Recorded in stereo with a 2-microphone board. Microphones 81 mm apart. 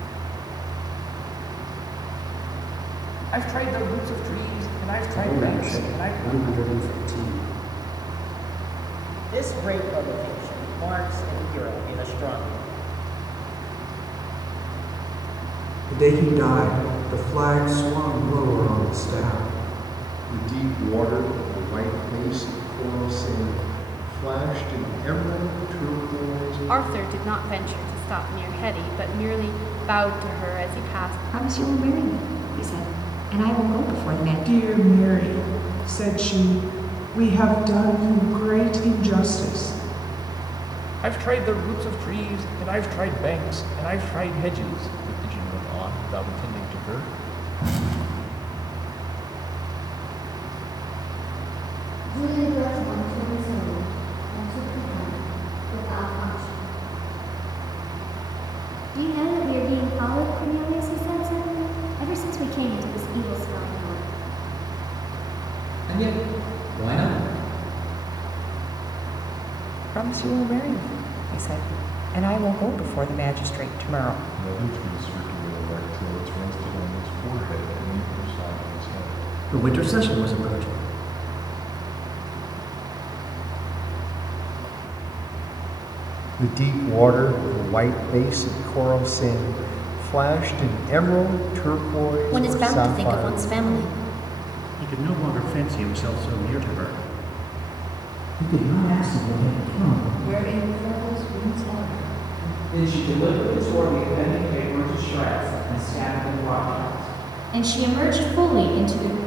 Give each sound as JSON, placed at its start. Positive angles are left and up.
{"t": 3.3, "sound": "a man speaking", "side_deg": 50, "distance_m": 1.9}
{"t": 5.1, "sound": "a man speaking", "side_deg": 35, "distance_m": 3.5}
{"t": 9.3, "sound": "a man speaking", "side_deg": -35, "distance_m": 1.9}
{"t": 15.9, "sound": "a woman speaking", "side_deg": -40, "distance_m": 3.0}
{"t": 20.3, "sound": "a man speaking", "side_deg": -5, "distance_m": 4.0}
{"t": 26.7, "sound": "a woman speaking", "side_deg": -20, "distance_m": 1.0}
{"t": 31.3, "sound": "a woman speaking", "side_deg": -10, "distance_m": 2.5}
{"t": 34.5, "sound": "a woman speaking", "side_deg": 15, "distance_m": 3.0}
{"t": 41.0, "sound": "a man speaking", "side_deg": 0, "distance_m": 1.0}
{"t": 47.6, "sound": "an explosion", "side_deg": -5, "distance_m": 1.4}
{"t": 52.1, "sound": "a woman speaking", "side_deg": 45, "distance_m": 5.0}
{"t": 59.0, "sound": "a woman speaking", "side_deg": -45, "distance_m": 2.5}
{"t": 65.9, "sound": "a man speaking", "side_deg": -45, "distance_m": 5.5}
{"t": 70.0, "sound": "a woman speaking", "side_deg": 30, "distance_m": 1.0}
{"t": 74.4, "sound": "a man speaking", "side_deg": 15, "distance_m": 1.3}
{"t": 79.5, "sound": "a man speaking", "side_deg": -5, "distance_m": 2.5}
{"t": 86.4, "sound": "a man speaking", "side_deg": 30, "distance_m": 1.1}
{"t": 92.3, "sound": "a woman speaking", "side_deg": -5, "distance_m": 1.8}
{"t": 94.8, "sound": "a man speaking", "side_deg": 0, "distance_m": 3.0}
{"t": 98.4, "sound": "a man speaking", "side_deg": 75, "distance_m": 3.5}
{"t": 100.2, "sound": "a woman speaking", "side_deg": -5, "distance_m": 6.0}
{"t": 102.7, "sound": "a woman speaking", "side_deg": 45, "distance_m": 6.5}
{"t": 107.5, "sound": "a woman speaking", "side_deg": -60, "distance_m": 3.0}